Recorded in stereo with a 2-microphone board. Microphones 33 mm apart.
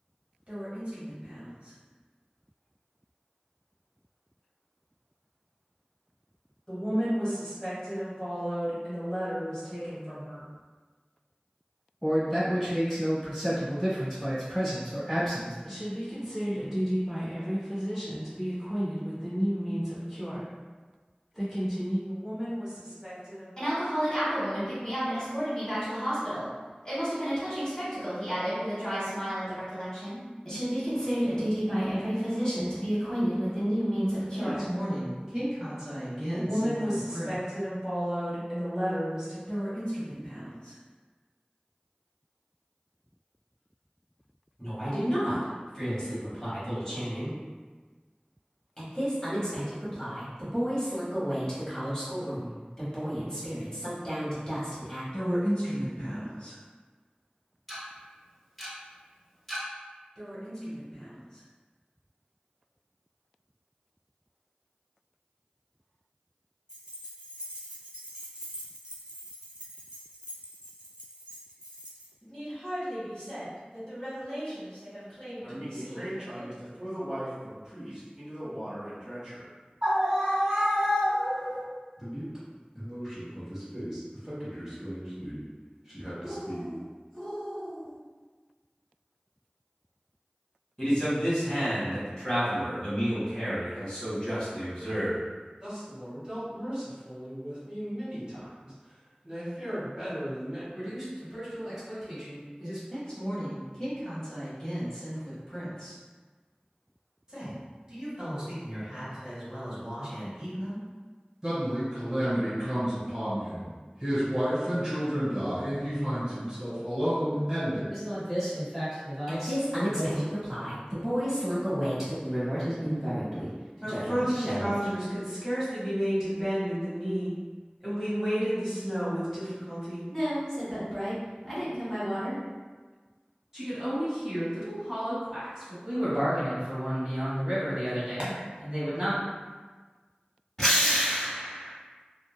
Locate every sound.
0.5 s a woman speaking: 35° right (ahead or behind), 1.2 m
6.7 s a woman speaking: 25° left (ahead or behind), 1.6 m
12.0 s a man speaking: 10° left (ahead or behind), 1.1 m
15.6 s a woman speaking: 5° right (ahead or behind), 1.6 m
22.1 s a woman speaking: 25° right (ahead or behind), 1.1 m
23.6 s a woman speaking: 15° left (ahead or behind), 1.9 m
30.4 s a woman speaking: 25° left (ahead or behind), 1.1 m
34.4 s a woman speaking: 10° right (ahead or behind), 1.0 m
36.3 s a woman speaking: 20° right (ahead or behind), 1.0 m
39.5 s a woman speaking: 30° left (ahead or behind), 1.8 m
44.6 s a woman speaking: 20° left (ahead or behind), 1.3 m
48.8 s a woman speaking: 25° left (ahead or behind), 1.1 m
55.1 s a woman speaking: 35° left (ahead or behind), 1.6 m
57.7 s ticking: 5° left (ahead or behind), 0.8 m
60.1 s a woman speaking: 15° left (ahead or behind), 1.7 m
66.7 s keys jangling: 30° right (ahead or behind), 1.5 m
72.2 s a woman speaking: 30° left (ahead or behind), 1.7 m
75.4 s a man speaking: 30° right (ahead or behind), 1.8 m
79.8 s a scream: 40° right (ahead or behind), 1.5 m
82.0 s a man speaking: 10° right (ahead or behind), 0.9 m
86.2 s a bird: 15° left (ahead or behind), 2.0 m
90.8 s a man speaking: 25° left (ahead or behind), 1.5 m
95.6 s a man speaking: 30° right (ahead or behind), 1.7 m
100.7 s a man speaking: 15° right (ahead or behind), 1.6 m
102.9 s a woman speaking: 20° left (ahead or behind), 1.0 m
107.3 s a man speaking: 25° right (ahead or behind), 1.4 m
111.4 s a man speaking: 15° right (ahead or behind), 1.8 m
117.9 s a man speaking: 10° right (ahead or behind), 1.8 m
119.3 s a woman speaking: 5° right (ahead or behind), 1.4 m
122.2 s a man speaking: 5° left (ahead or behind), 1.4 m
123.8 s a woman speaking: 5° right (ahead or behind), 1.5 m
130.1 s a woman speaking: 10° left (ahead or behind), 1.7 m
133.5 s a woman speaking: 15° right (ahead or behind), 1.8 m
135.8 s a man speaking: 40° right (ahead or behind), 1.2 m
138.2 s tapping: 30° right (ahead or behind), 1.4 m
140.6 s a drill: 15° left (ahead or behind), 1.1 m